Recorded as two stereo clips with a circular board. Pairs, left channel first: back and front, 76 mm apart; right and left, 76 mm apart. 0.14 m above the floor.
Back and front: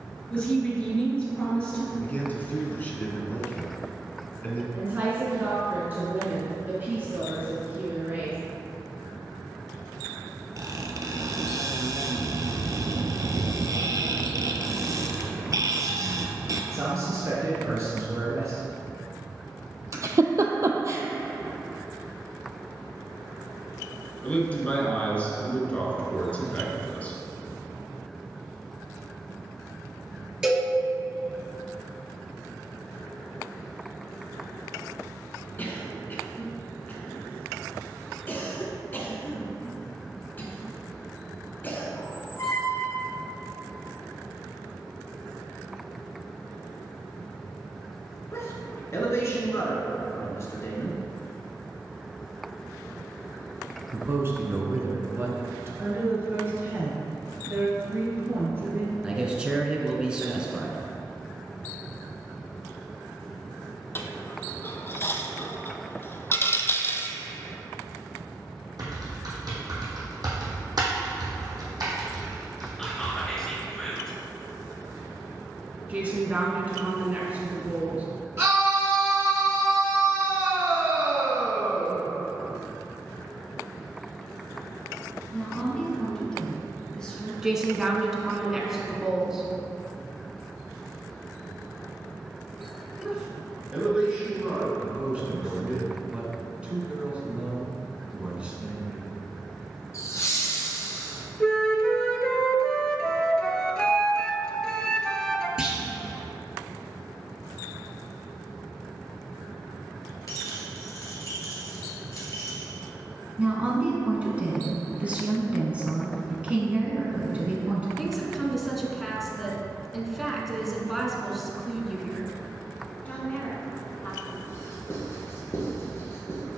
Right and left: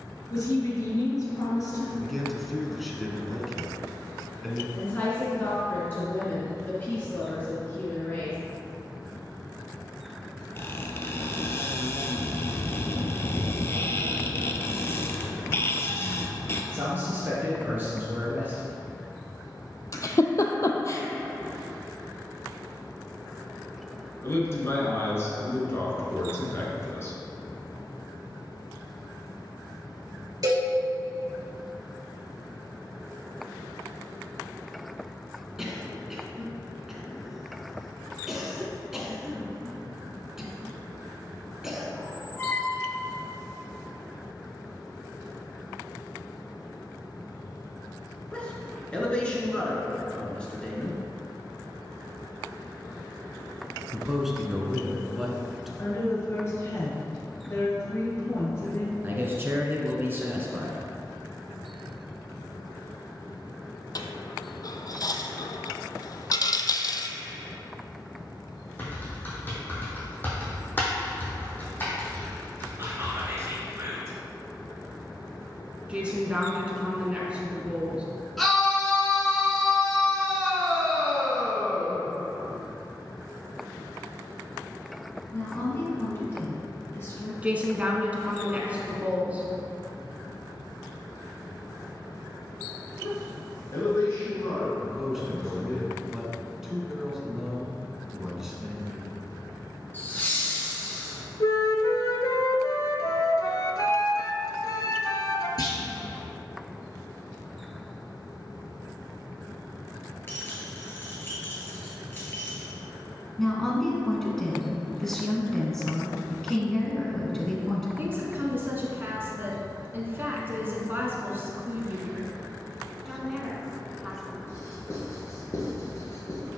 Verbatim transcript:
Was he redeeming his promise to I her? began to fear that she didn't like him. And it Enticing doctrine to women, the peace lovers of the human race. Some suspected persons were arrested. I lifted my eyes and looked off towards the effectiveness. Elevation rudder, uh, Mister Damon. Propose to go with her. What? Under the first head, there are three points available. I guess Charity will be satisfied. Jason Downey took on the next Super Bowls. Now on the appointed day, Jason Downey took on the next Super Bowls. Elevation rudder. Proposed to go with her, but two girls alone who understand me. Now on the appointed day, this young damsel came nearer her to the appointed. Things have come to such a pass that, in fact, it is advisable to seclude you here. John Merrick, possible.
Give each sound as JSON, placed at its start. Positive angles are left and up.
{"t": 0.3, "sound": "a woman speaking", "azimuth_deg": -110, "distance_m": 1.8}
{"t": 1.9, "sound": "a man speaking", "azimuth_deg": 180, "distance_m": 1.2}
{"t": 4.7, "sound": "a woman speaking", "azimuth_deg": -45, "distance_m": 2.0}
{"t": 10.6, "sound": "a squeak", "azimuth_deg": -35, "distance_m": 0.7}
{"t": 16.7, "sound": "a man speaking", "azimuth_deg": 30, "distance_m": 2.5}
{"t": 19.9, "sound": "a giggle", "azimuth_deg": -45, "distance_m": 0.7}
{"t": 24.2, "sound": "a man speaking", "azimuth_deg": -120, "distance_m": 1.7}
{"t": 30.4, "sound": "a cowbell", "azimuth_deg": 75, "distance_m": 2.0}
{"t": 35.6, "sound": "a cough", "azimuth_deg": 165, "distance_m": 1.5}
{"t": 42.0, "sound": "a squeak", "azimuth_deg": -140, "distance_m": 0.8}
{"t": 48.3, "sound": "a man speaking", "azimuth_deg": -160, "distance_m": 1.6}
{"t": 53.9, "sound": "a man speaking", "azimuth_deg": 5, "distance_m": 1.2}
{"t": 55.8, "sound": "a woman speaking", "azimuth_deg": -50, "distance_m": 1.6}
{"t": 59.0, "sound": "a man speaking", "azimuth_deg": 65, "distance_m": 1.2}
{"t": 64.0, "sound": "a dropped coin", "azimuth_deg": -120, "distance_m": 0.6}
{"t": 68.8, "sound": "typing on a keyboard", "azimuth_deg": -25, "distance_m": 2.0}
{"t": 72.8, "sound": "whispering", "azimuth_deg": 100, "distance_m": 1.9}
{"t": 75.9, "sound": "a woman speaking", "azimuth_deg": 35, "distance_m": 1.5}
{"t": 78.4, "sound": "a scream", "azimuth_deg": -5, "distance_m": 1.8}
{"t": 85.3, "sound": "a woman speaking", "azimuth_deg": -105, "distance_m": 1.7}
{"t": 87.4, "sound": "a woman speaking", "azimuth_deg": 70, "distance_m": 1.0}
{"t": 93.0, "sound": "a man speaking", "azimuth_deg": -75, "distance_m": 1.6}
{"t": 94.8, "sound": "a man speaking", "azimuth_deg": 20, "distance_m": 1.4}
{"t": 99.9, "sound": "laughter", "azimuth_deg": -150, "distance_m": 2.5}
{"t": 101.4, "sound": "a flute", "azimuth_deg": -100, "distance_m": 0.7}
{"t": 105.6, "sound": "a clunk", "azimuth_deg": -75, "distance_m": 1.3}
{"t": 110.3, "sound": "keys jangling", "azimuth_deg": -145, "distance_m": 1.6}
{"t": 113.4, "sound": "a woman speaking", "azimuth_deg": -15, "distance_m": 1.3}
{"t": 118.0, "sound": "a woman speaking", "azimuth_deg": 90, "distance_m": 1.2}
{"t": 123.0, "sound": "a woman speaking", "azimuth_deg": 160, "distance_m": 1.4}
{"t": 124.5, "sound": "writing", "azimuth_deg": -130, "distance_m": 1.9}